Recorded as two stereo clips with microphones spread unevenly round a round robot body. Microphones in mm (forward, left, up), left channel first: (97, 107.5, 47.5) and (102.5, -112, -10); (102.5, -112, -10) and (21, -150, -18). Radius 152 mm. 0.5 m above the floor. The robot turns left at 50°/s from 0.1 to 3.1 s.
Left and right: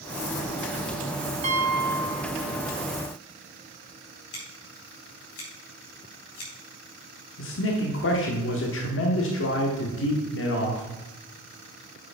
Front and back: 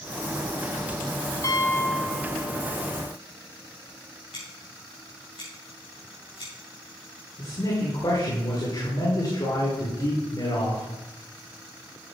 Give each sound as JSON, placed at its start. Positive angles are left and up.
{"t": 1.4, "sound": "a piano", "azimuth_deg": -30, "distance_m": 1.9}
{"t": 4.3, "sound": "scissors", "azimuth_deg": 80, "distance_m": 4.5}
{"t": 7.4, "sound": "a man speaking", "azimuth_deg": 80, "distance_m": 1.5}